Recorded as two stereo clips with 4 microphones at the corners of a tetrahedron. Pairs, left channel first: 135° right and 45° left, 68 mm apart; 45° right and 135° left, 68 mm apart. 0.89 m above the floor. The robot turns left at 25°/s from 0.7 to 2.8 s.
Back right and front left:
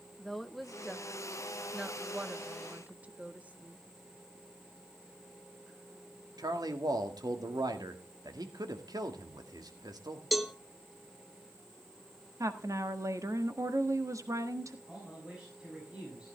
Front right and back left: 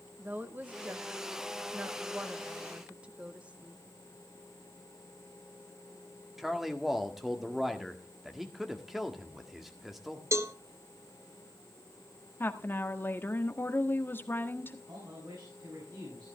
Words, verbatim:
Though it was dark, not one of them wanted to go to sleep. Charlie Wall told the rider that he could have killed him with his pistol. Half an hour later, an orderly was riding to... Alma wished to refuse.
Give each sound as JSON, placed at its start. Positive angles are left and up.
{"t": 0.2, "sound": "a woman speaking", "azimuth_deg": 135, "distance_m": 0.9}
{"t": 6.4, "sound": "a man speaking", "azimuth_deg": 50, "distance_m": 1.7}
{"t": 10.3, "sound": "a cowbell", "azimuth_deg": 135, "distance_m": 0.7}
{"t": 12.4, "sound": "a woman speaking", "azimuth_deg": 10, "distance_m": 1.4}
{"t": 14.9, "sound": "a man speaking", "azimuth_deg": 120, "distance_m": 6.5}